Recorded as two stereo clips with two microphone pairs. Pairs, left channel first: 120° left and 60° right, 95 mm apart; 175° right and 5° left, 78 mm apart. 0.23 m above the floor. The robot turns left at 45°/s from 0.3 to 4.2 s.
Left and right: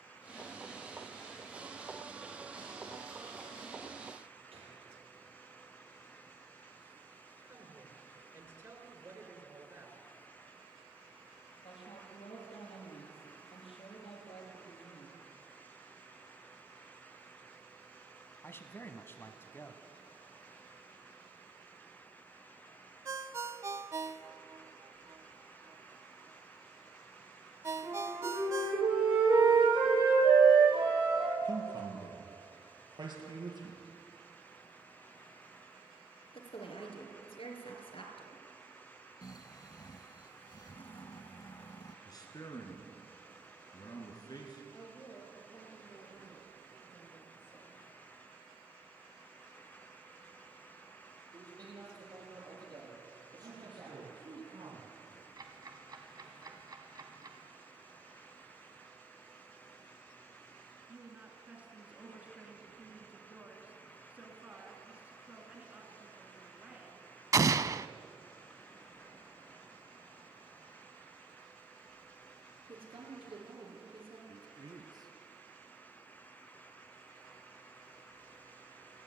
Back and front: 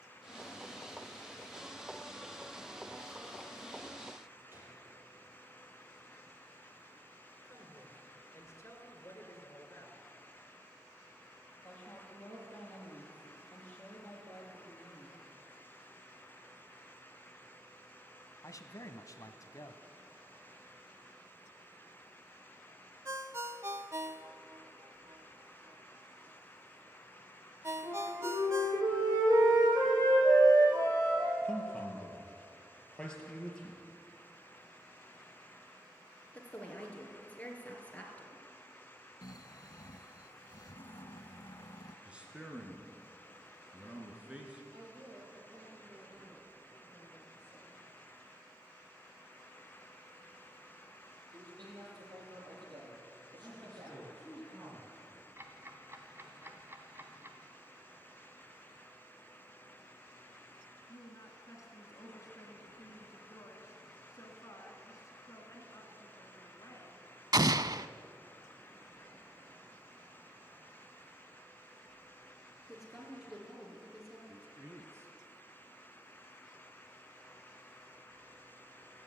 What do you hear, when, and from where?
4.5 s a gunshot: 55° right, 6 m
7.4 s a woman speaking: 120° right, 3.5 m
11.6 s a woman speaking: 115° left, 6 m
18.4 s a man speaking: 175° left, 1.4 m
23.1 s a ringtone: 20° right, 0.7 m
27.8 s a flute: 35° right, 8 m
31.4 s a man speaking: 95° right, 4 m
36.3 s a woman speaking: 115° left, 4 m
39.2 s snoring: 160° left, 0.9 m
42.0 s a man speaking: 80° left, 3 m
44.7 s a woman speaking: 60° left, 6.5 m
51.3 s a man speaking: 15° right, 7.5 m
53.4 s a man speaking: 95° right, 9 m
55.4 s ticking: 40° right, 2 m
60.9 s a woman speaking: 135° right, 3 m
67.3 s an explosion: 10° right, 0.5 m
72.7 s a woman speaking: 80° right, 5 m
74.3 s a man speaking: 40° right, 1.6 m